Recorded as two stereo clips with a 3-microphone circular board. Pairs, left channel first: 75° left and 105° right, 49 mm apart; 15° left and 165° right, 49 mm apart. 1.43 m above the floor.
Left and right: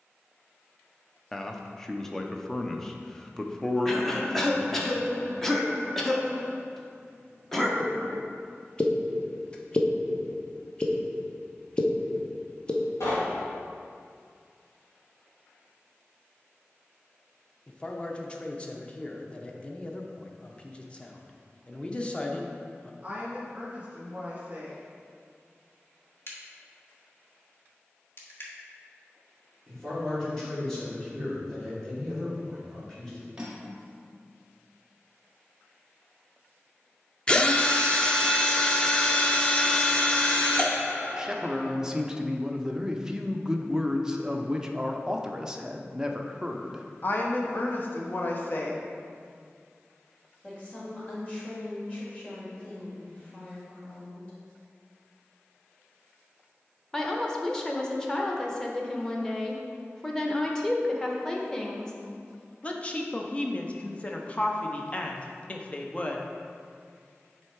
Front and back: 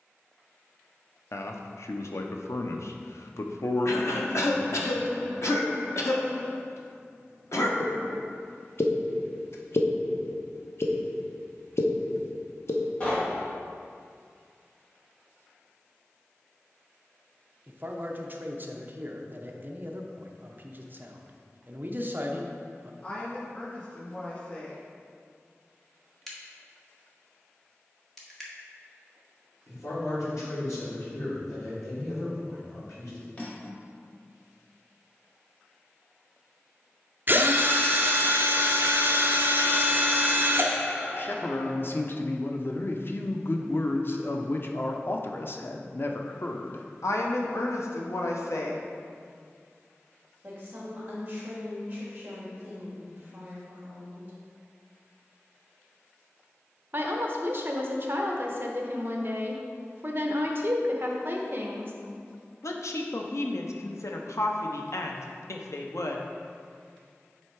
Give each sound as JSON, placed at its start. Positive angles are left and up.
{"t": 1.3, "sound": "a man speaking", "azimuth_deg": -5, "distance_m": 0.6}
{"t": 3.9, "sound": "a cough", "azimuth_deg": -10, "distance_m": 1.0}
{"t": 7.8, "sound": "a pop", "azimuth_deg": 10, "distance_m": 0.7}
{"t": 13.0, "sound": "knocking", "azimuth_deg": 80, "distance_m": 2.0}
{"t": 17.7, "sound": "a man speaking", "azimuth_deg": 140, "distance_m": 0.7}
{"t": 23.0, "sound": "a woman speaking", "azimuth_deg": -45, "distance_m": 2.0}
{"t": 26.3, "sound": "a crack", "azimuth_deg": 95, "distance_m": 1.3}
{"t": 29.7, "sound": "a man speaking", "azimuth_deg": -5, "distance_m": 2.5}
{"t": 33.4, "sound": "cutlery clinking", "azimuth_deg": -35, "distance_m": 1.4}
{"t": 37.3, "sound": "a drill", "azimuth_deg": 145, "distance_m": 0.7}
{"t": 41.2, "sound": "a man speaking", "azimuth_deg": -30, "distance_m": 0.6}
{"t": 47.0, "sound": "a woman speaking", "azimuth_deg": 25, "distance_m": 0.9}
{"t": 50.4, "sound": "a woman speaking", "azimuth_deg": 135, "distance_m": 2.5}
{"t": 56.9, "sound": "a woman speaking", "azimuth_deg": 150, "distance_m": 0.9}
{"t": 62.6, "sound": "a woman speaking", "azimuth_deg": 10, "distance_m": 0.7}